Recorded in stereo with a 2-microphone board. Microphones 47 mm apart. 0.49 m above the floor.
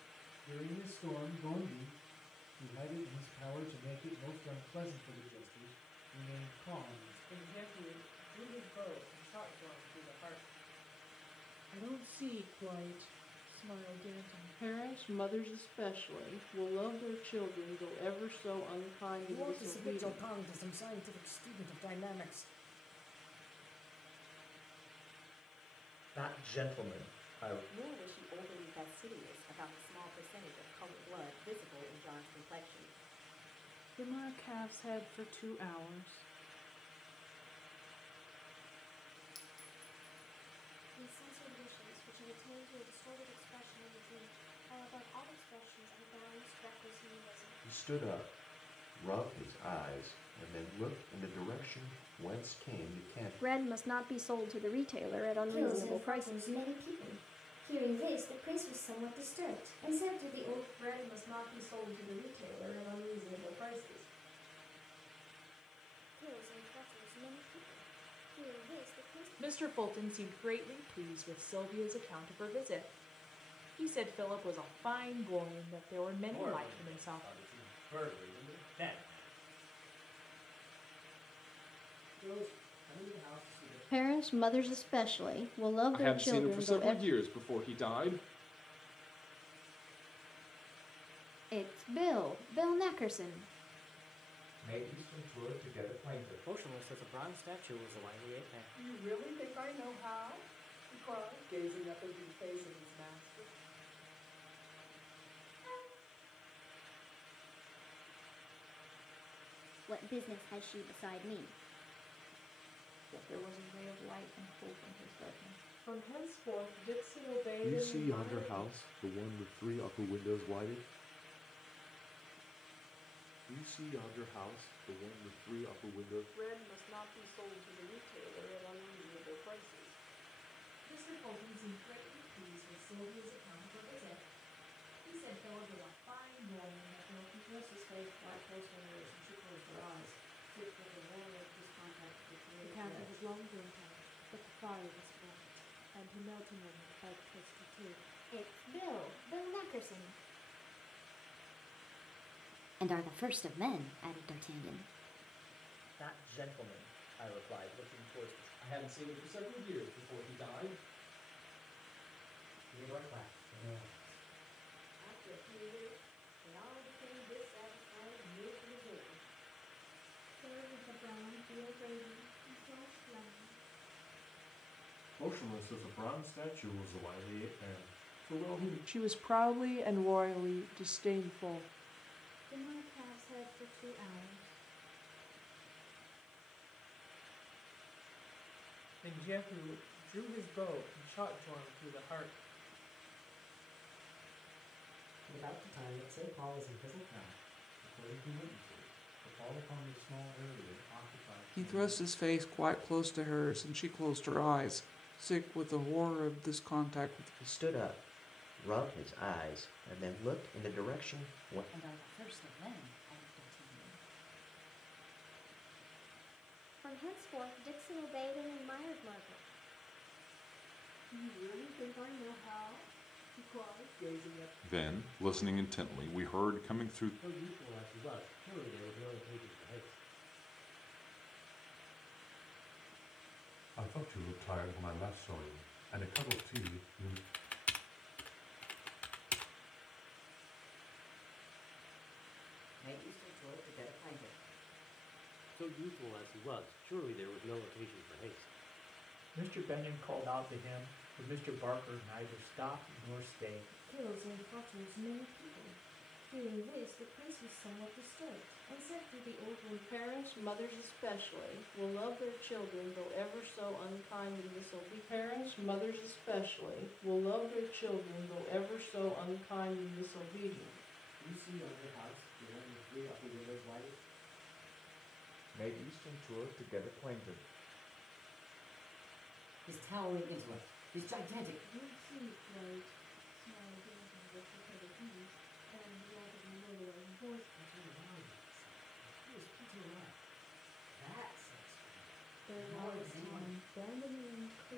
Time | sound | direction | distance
0.5 | a man speaking | 70° left (ahead or behind) | 5 m
7.3 | a woman speaking | 50° left (ahead or behind) | 2.5 m
11.7 | a woman speaking | 40° right (ahead or behind) | 2.0 m
14.6 | a woman speaking | 30° left (ahead or behind) | 1.2 m
19.3 | a man speaking | 55° left (ahead or behind) | 2 m
26.1 | a man speaking | 25° left (ahead or behind) | 3 m
27.7 | a woman speaking | 40° right (ahead or behind) | 1.8 m
34.0 | a woman speaking | 40° left (ahead or behind) | 1.1 m
39.4 | a clink | 5° left (ahead or behind) | 1.9 m
41.0 | a woman speaking | 70° left (ahead or behind) | 4 m
47.6 | a man speaking | 45° left (ahead or behind) | 3 m
53.4 | a woman speaking | 15° right (ahead or behind) | 0.7 m
55.3 | a woman speaking | 65° right (ahead or behind) | 6.5 m
60.8 | a woman speaking | 60° right (ahead or behind) | 7.5 m
66.0 | a woman speaking | 55° right (ahead or behind) | 2 m
69.4 | a woman speaking | 25° right (ahead or behind) | 1.5 m
76.3 | a man speaking | 50° right (ahead or behind) | 5 m
82.2 | a man speaking | 80° right | 7.5 m
83.9 | a woman speaking | 20° left (ahead or behind) | 0.7 m
85.9 | a man speaking | 20° left (ahead or behind) | 1.2 m
91.5 | a woman speaking | 15° right (ahead or behind) | 1.2 m
94.6 | a man speaking | 35° right (ahead or behind) | 7 m
96.5 | a man speaking | 50° right (ahead or behind) | 1.3 m
98.8 | a woman speaking | 30° right (ahead or behind) | 3 m
105.6 | a flute | 10° left (ahead or behind) | 1.8 m
109.9 | a woman speaking | 25° left (ahead or behind) | 0.7 m
113.1 | a woman speaking | centre (ahead or behind) | 1.5 m
115.9 | a woman speaking | 60° left (ahead or behind) | 5.5 m
117.6 | a man speaking | 30° left (ahead or behind) | 0.8 m
123.5 | a man speaking | 35° left (ahead or behind) | 1.4 m
126.3 | a woman speaking | 35° left (ahead or behind) | 1.9 m
130.9 | a woman speaking | 60° right (ahead or behind) | 7.5 m
137.3 | a woman speaking | 80° right | 7.5 m
142.6 | a woman speaking | 45° right (ahead or behind) | 1.2 m
148.3 | a woman speaking | 50° left (ahead or behind) | 3.5 m
152.8 | a woman speaking | 25° right (ahead or behind) | 1.2 m
156.0 | a man speaking | 40° left (ahead or behind) | 3 m
158.6 | a man speaking | 10° right (ahead or behind) | 3 m
162.7 | a man speaking | 55° right (ahead or behind) | 7.5 m
165.0 | a woman speaking | 50° right (ahead or behind) | 2.5 m
170.4 | a woman speaking | 40° right (ahead or behind) | 5.5 m
175.2 | a man speaking | 50° left (ahead or behind) | 4 m
178.9 | a woman speaking | 20° right (ahead or behind) | 0.7 m
182.5 | a woman speaking | 55° right (ahead or behind) | 1.4 m
189.0 | a woman speaking | 50° left (ahead or behind) | 2 m
195.3 | a man speaking | 65° right (ahead or behind) | 4 m
197.1 | a man speaking | 30° right (ahead or behind) | 6 m
201.6 | a woman speaking | 10° left (ahead or behind) | 0.9 m
207.4 | a man speaking | 25° left (ahead or behind) | 1.6 m
211.7 | a woman speaking | 10° left (ahead or behind) | 2.5 m
216.8 | a woman speaking | 15° right (ahead or behind) | 1.1 m
221.1 | a woman speaking | 65° left (ahead or behind) | 3.5 m
224.6 | a man speaking | 15° left (ahead or behind) | 1.0 m
227.2 | a man speaking | 50° left (ahead or behind) | 2.5 m
233.8 | a man speaking | 70° left (ahead or behind) | 3.5 m
236.2 | typing on a keyboard | 30° left (ahead or behind) | 0.9 m
242.8 | a man speaking | 50° left (ahead or behind) | 4.5 m
245.6 | a man speaking | 35° left (ahead or behind) | 1.2 m
249.3 | a man speaking | 65° right (ahead or behind) | 2.5 m
253.7 | a woman speaking | 65° right (ahead or behind) | 3 m
259.9 | a woman speaking | 45° left (ahead or behind) | 2 m
265.1 | a woman speaking | 45° left (ahead or behind) | 3 m
271.2 | a man speaking | 45° right (ahead or behind) | 8 m
275.5 | a man speaking | centre (ahead or behind) | 1.6 m
279.7 | a man speaking | 65° right (ahead or behind) | 4 m
281.6 | a woman speaking | 15° left (ahead or behind) | 4 m
287.6 | a man speaking | 75° right (ahead or behind) | 7 m
292.5 | a woman speaking | 10° left (ahead or behind) | 1.5 m